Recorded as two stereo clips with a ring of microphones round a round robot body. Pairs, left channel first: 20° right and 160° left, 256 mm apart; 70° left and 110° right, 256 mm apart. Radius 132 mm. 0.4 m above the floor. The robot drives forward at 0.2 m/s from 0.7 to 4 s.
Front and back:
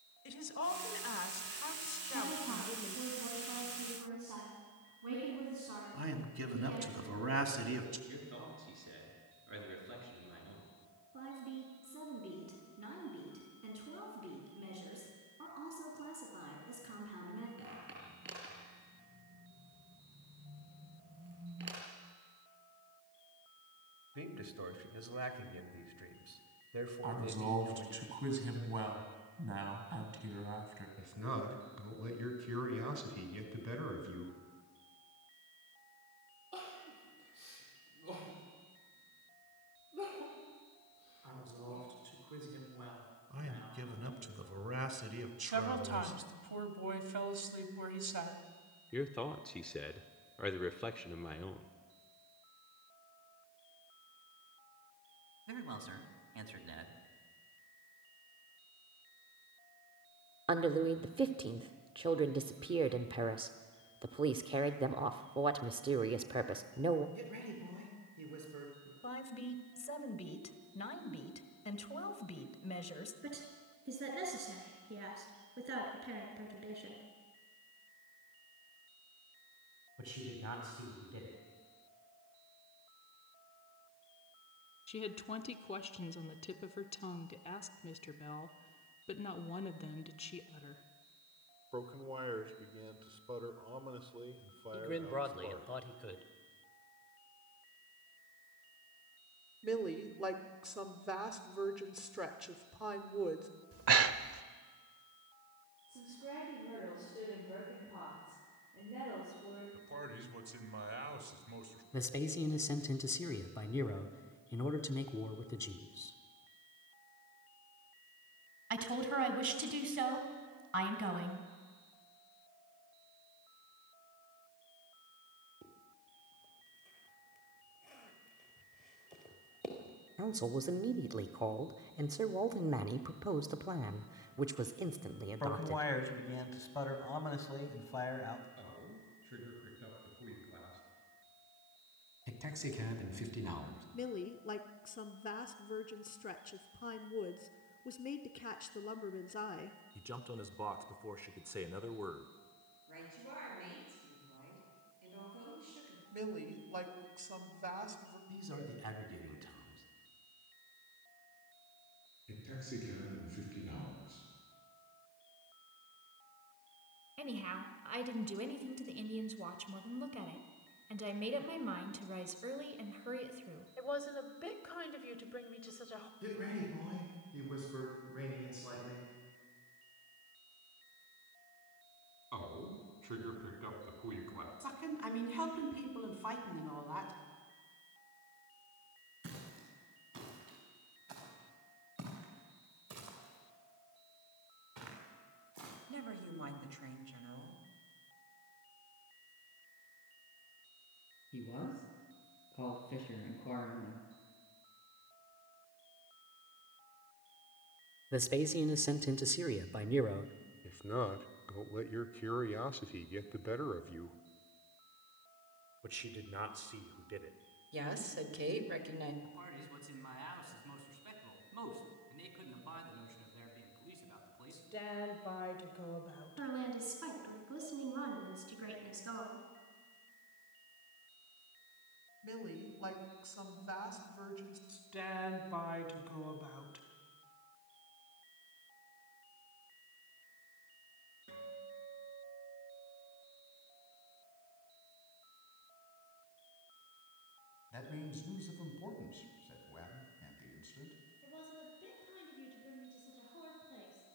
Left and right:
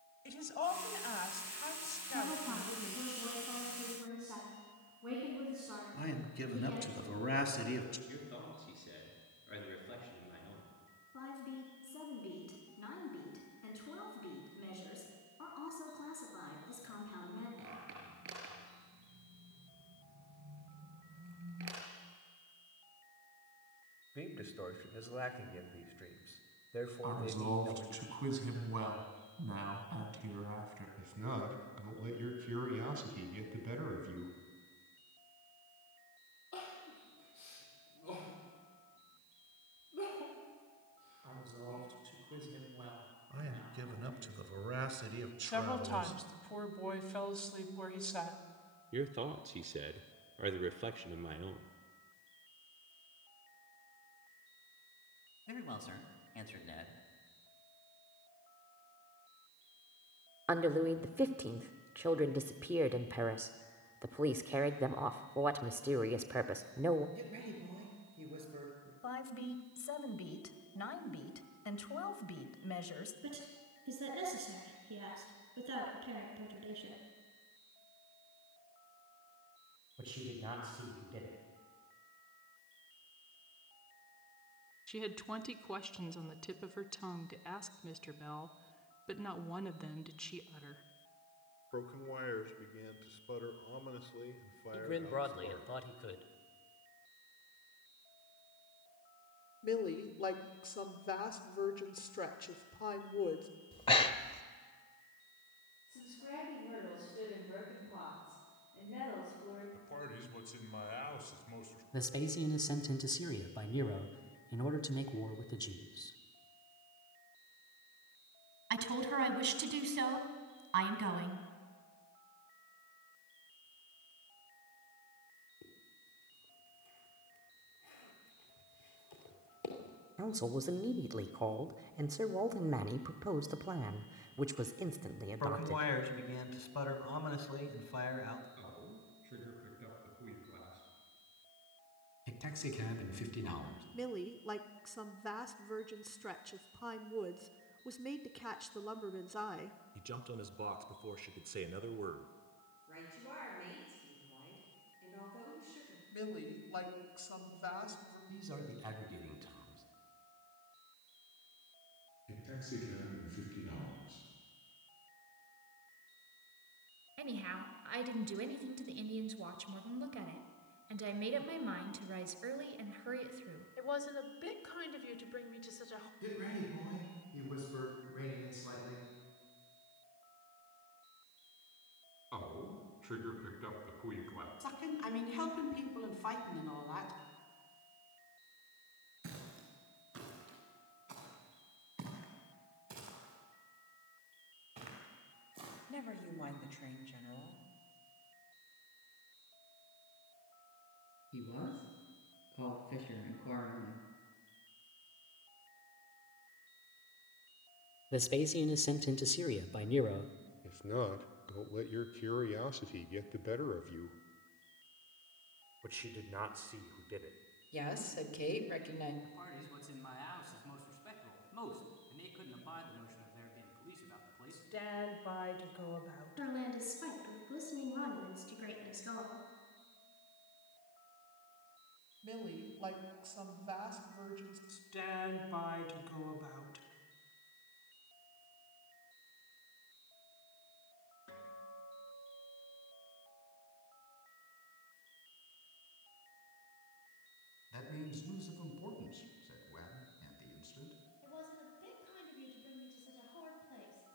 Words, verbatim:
It is often asked how to scout for women. I am given up to the veracity of... Your thoughts, he said, are the reflection of my own. five beat, seven beat, nine beat, and twelve beat measures are also classified as compound magna. Beam distortion is lacking in these dreams. Therefore, I resolved to quiz him well, now and hereafter. If not, don't let your curiosity get the better of you. I resolved to quiz him well. I am given up to the veracity of Several times the poor boy fell asleep where he sat. Your thoughts, he said, are the reflection of my own. Very well, sir, answered Ned. Under Louis the Fifteenth, children disappeared in Paris. The police carried them off for what mysterious purpose? No one... Get ready, boy, he whispered. Five beat, seven beat, nine beat, and twelve beat measures. But is that necessary? He asked, without apparent perturbation. But she did not see who did it. She had twenty questions on the tip of her tongue to ask Mister Bell, but not one of them did she utter. Broken wires began to sputter ominously and fire. He grinned broadly and thought he could. Millie, like some vast virgin stretch of pine wood. Some scraggly myrtles stood in broken pots, and nettles were... The party's what's in my house is most... Vespasian is sent into Syria by Nero in order to make war with the Jews. I told her I wished to do so. I am going. Council was immediately called, and Sir Walter Manny proposed a plan, which was instantly adopted. Broken wires began to sputter ominously and fire out. Oh, Trigger picked up the Queen class. A taxicab in fifteen hours. Millie, like some vast virgin stretch of pine woods, was made to catch the lumberman's eye. He jumped on his box before she could say another word. Right you are, mate, he replied, and although he shook her... Millie, like some vast... These are the aggregating times. A taxicab in fifty dollars. Anyhow, I didn't do anything to the Indian's watch more than look at it, and I made up my mind to rise early and hurry it through. It wasn't a bit kind of you to bring me to such a... Get ready, boy, he whispered, reining in slightly. Oh, Trigger picked up the Queen clap. Tucking, I mean helping people and fighting and all that. Never you mind the train, General. He was? Called Fisher inquiringly. Vespasian is sent into Syria by Nero. If not, don't let your curiosity get the better of you. But she did not see who did it. Yes, said Kate, recognizing... The party's what's in my house is most respectable. Most. And they couldn't abide the notion of there being police about the place. Stand by to go about. Our land is spiked with glistening monuments to greatness gone. Millie, like some vast virgin... Stand by to go about. That means news of importance, said Gwen at the instant. It wasn't a bit kind of you to bring me to such a hard place.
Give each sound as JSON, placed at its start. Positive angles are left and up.
{"t": 0.2, "sound": "a woman speaking", "azimuth_deg": 15, "distance_m": 1.8}
{"t": 2.1, "sound": "a woman speaking", "azimuth_deg": 160, "distance_m": 4.5}
{"t": 5.9, "sound": "a man speaking", "azimuth_deg": 120, "distance_m": 2.5}
{"t": 8.1, "sound": "a man speaking", "azimuth_deg": 115, "distance_m": 7.0}
{"t": 11.1, "sound": "a woman speaking", "azimuth_deg": 90, "distance_m": 5.5}
{"t": 17.6, "sound": "a squeak", "azimuth_deg": -155, "distance_m": 6.0}
{"t": 24.1, "sound": "a man speaking", "azimuth_deg": 145, "distance_m": 2.0}
{"t": 27.0, "sound": "a woman speaking", "azimuth_deg": -160, "distance_m": 4.0}
{"t": 31.0, "sound": "a man speaking", "azimuth_deg": -170, "distance_m": 3.5}
{"t": 36.5, "sound": "crying", "azimuth_deg": 90, "distance_m": 8.5}
{"t": 41.2, "sound": "a woman speaking", "azimuth_deg": 175, "distance_m": 6.5}
{"t": 43.3, "sound": "a man speaking", "azimuth_deg": -150, "distance_m": 1.9}
{"t": 45.4, "sound": "a woman speaking", "azimuth_deg": 155, "distance_m": 2.5}
{"t": 48.9, "sound": "a man speaking", "azimuth_deg": -105, "distance_m": 1.1}
{"t": 55.5, "sound": "a man speaking", "azimuth_deg": 125, "distance_m": 2.5}
{"t": 60.5, "sound": "a woman speaking", "azimuth_deg": 180, "distance_m": 0.8}
{"t": 67.2, "sound": "a man speaking", "azimuth_deg": 180, "distance_m": 6.0}
{"t": 69.0, "sound": "a woman speaking", "azimuth_deg": 40, "distance_m": 1.8}
{"t": 73.2, "sound": "a woman speaking", "azimuth_deg": -150, "distance_m": 6.0}
{"t": 80.0, "sound": "a man speaking", "azimuth_deg": 175, "distance_m": 2.5}
{"t": 84.9, "sound": "a woman speaking", "azimuth_deg": -15, "distance_m": 0.9}
{"t": 91.7, "sound": "a man speaking", "azimuth_deg": 95, "distance_m": 1.3}
{"t": 94.7, "sound": "a man speaking", "azimuth_deg": 60, "distance_m": 1.6}
{"t": 99.6, "sound": "a woman speaking", "azimuth_deg": 70, "distance_m": 1.1}
{"t": 103.7, "sound": "breathing", "azimuth_deg": 135, "distance_m": 1.0}
{"t": 105.9, "sound": "a woman speaking", "azimuth_deg": 85, "distance_m": 10.0}
{"t": 109.7, "sound": "a man speaking", "azimuth_deg": 115, "distance_m": 2.0}
{"t": 111.9, "sound": "a man speaking", "azimuth_deg": 35, "distance_m": 1.3}
{"t": 118.7, "sound": "a woman speaking", "azimuth_deg": -160, "distance_m": 3.0}
{"t": 125.6, "sound": "a zipper", "azimuth_deg": 65, "distance_m": 3.0}
{"t": 130.2, "sound": "a man speaking", "azimuth_deg": -160, "distance_m": 0.8}
{"t": 135.4, "sound": "a man speaking", "azimuth_deg": 55, "distance_m": 2.5}
{"t": 138.6, "sound": "a man speaking", "azimuth_deg": -165, "distance_m": 6.5}
{"t": 142.3, "sound": "a man speaking", "azimuth_deg": 80, "distance_m": 3.0}
{"t": 143.9, "sound": "a woman speaking", "azimuth_deg": -20, "distance_m": 0.8}
{"t": 149.9, "sound": "a man speaking", "azimuth_deg": -130, "distance_m": 1.1}
{"t": 152.9, "sound": "a woman speaking", "azimuth_deg": 150, "distance_m": 8.5}
{"t": 156.1, "sound": "a woman speaking", "azimuth_deg": 100, "distance_m": 2.5}
{"t": 158.3, "sound": "a man speaking", "azimuth_deg": 175, "distance_m": 3.5}
{"t": 162.3, "sound": "a man speaking", "azimuth_deg": 100, "distance_m": 8.5}
{"t": 167.2, "sound": "a woman speaking", "azimuth_deg": -145, "distance_m": 2.0}
{"t": 173.8, "sound": "a woman speaking", "azimuth_deg": 60, "distance_m": 2.0}
{"t": 176.2, "sound": "a man speaking", "azimuth_deg": 70, "distance_m": 6.5}
{"t": 182.3, "sound": "a man speaking", "azimuth_deg": 160, "distance_m": 5.0}
{"t": 184.6, "sound": "a woman speaking", "azimuth_deg": 75, "distance_m": 4.0}
{"t": 189.2, "sound": "footsteps", "azimuth_deg": -155, "distance_m": 8.0}
{"t": 195.9, "sound": "a woman speaking", "azimuth_deg": 130, "distance_m": 1.7}
{"t": 201.3, "sound": "a man speaking", "azimuth_deg": 35, "distance_m": 7.0}
{"t": 208.1, "sound": "a man speaking", "azimuth_deg": 90, "distance_m": 0.9}
{"t": 210.6, "sound": "a man speaking", "azimuth_deg": 50, "distance_m": 0.8}
{"t": 215.8, "sound": "a man speaking", "azimuth_deg": 170, "distance_m": 1.5}
{"t": 217.7, "sound": "a woman speaking", "azimuth_deg": 115, "distance_m": 2.0}
{"t": 219.2, "sound": "a man speaking", "azimuth_deg": 145, "distance_m": 3.5}
{"t": 224.5, "sound": "a woman speaking", "azimuth_deg": 50, "distance_m": 1.9}
{"t": 226.4, "sound": "a woman speaking", "azimuth_deg": 120, "distance_m": 5.0}
{"t": 232.2, "sound": "a woman speaking", "azimuth_deg": 180, "distance_m": 3.0}
{"t": 234.7, "sound": "a woman speaking", "azimuth_deg": 70, "distance_m": 2.5}
{"t": 241.3, "sound": "a guitar", "azimuth_deg": 95, "distance_m": 4.5}
{"t": 247.7, "sound": "a man speaking", "azimuth_deg": 60, "distance_m": 4.0}
{"t": 251.2, "sound": "a woman speaking", "azimuth_deg": 45, "distance_m": 9.0}